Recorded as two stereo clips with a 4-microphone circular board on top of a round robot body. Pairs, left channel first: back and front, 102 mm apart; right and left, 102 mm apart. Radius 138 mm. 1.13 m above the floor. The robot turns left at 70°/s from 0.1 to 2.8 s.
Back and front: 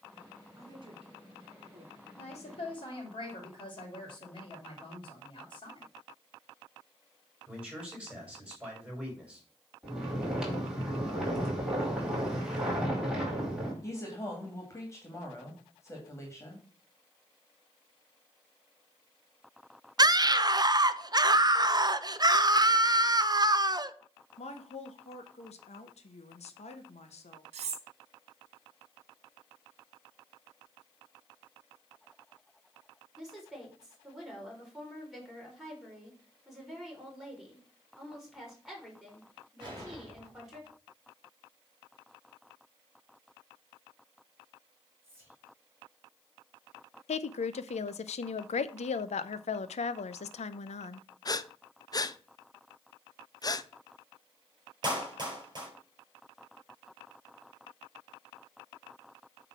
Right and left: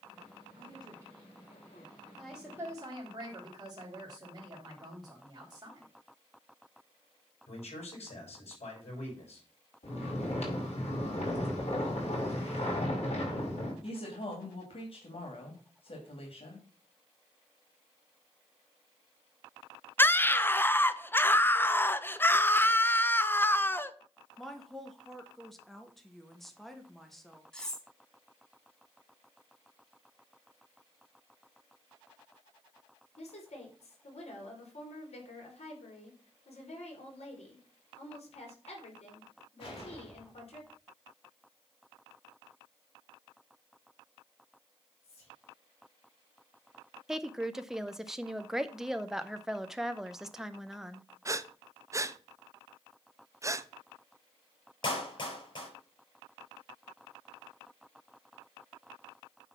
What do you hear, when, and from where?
0.6 s a woman speaking: 60° left, 4 m; by 2.0 s 40° right, 4 m
2.2 s a woman speaking: 170° right, 3.5 m; by 5.9 s 145° left, 3.5 m
7.5 s a man speaking: 80° right, 5.5 m
9.8 s snoring: 80° right, 5.5 m
13.8 s a woman speaking: 110° right, 3 m
20.0 s a scream: 25° right, 0.9 m
24.4 s a woman speaking: straight behind, 1.5 m
27.5 s cutlery clinking: 5° right, 0.7 m
33.2 s a woman speaking: 85° right, 4.5 m
39.6 s an explosion: 50° right, 5 m
45.0 s whispering: 65° right, 4.5 m
47.1 s a woman speaking: 175° left, 0.6 m
51.2 s breathing: 140° left, 0.8 m
54.8 s a clap: 45° right, 5.5 m